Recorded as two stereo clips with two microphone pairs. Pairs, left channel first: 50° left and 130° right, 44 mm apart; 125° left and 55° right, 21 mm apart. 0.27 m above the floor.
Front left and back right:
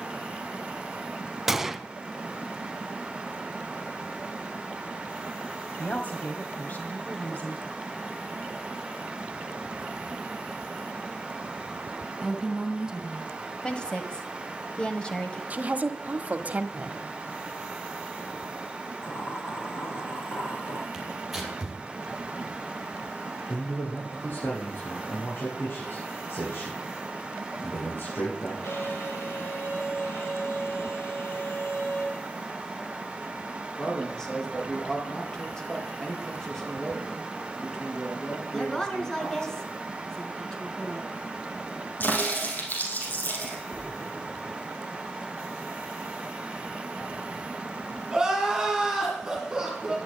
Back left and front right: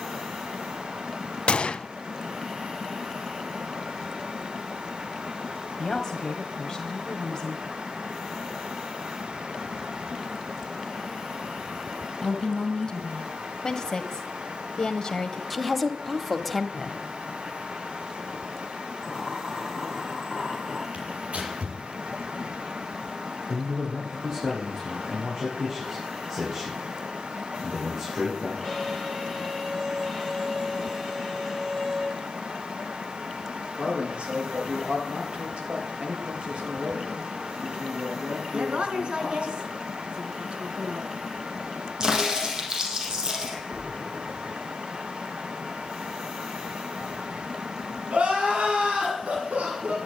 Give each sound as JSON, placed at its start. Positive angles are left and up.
{"t": 1.5, "sound": "a gunshot", "azimuth_deg": 145, "distance_m": 0.7}
{"t": 5.8, "sound": "a woman speaking", "azimuth_deg": 55, "distance_m": 1.9}
{"t": 12.2, "sound": "a woman speaking", "azimuth_deg": 155, "distance_m": 2.5}
{"t": 13.6, "sound": "a woman speaking", "azimuth_deg": 95, "distance_m": 1.3}
{"t": 15.5, "sound": "a woman speaking", "azimuth_deg": -150, "distance_m": 1.2}
{"t": 19.0, "sound": "boiling", "azimuth_deg": 25, "distance_m": 4.5}
{"t": 20.9, "sound": "tearing paper", "azimuth_deg": -45, "distance_m": 7.0}
{"t": 23.5, "sound": "a man speaking", "azimuth_deg": 5, "distance_m": 7.5}
{"t": 28.6, "sound": "a violin", "azimuth_deg": 25, "distance_m": 6.5}
{"t": 33.8, "sound": "a man speaking", "azimuth_deg": -30, "distance_m": 6.0}
{"t": 38.5, "sound": "a woman speaking", "azimuth_deg": -25, "distance_m": 3.5}
{"t": 42.0, "sound": "a crack", "azimuth_deg": 0, "distance_m": 5.0}
{"t": 43.7, "sound": "a splash", "azimuth_deg": 0, "distance_m": 4.0}
{"t": 48.1, "sound": "crying", "azimuth_deg": -55, "distance_m": 7.5}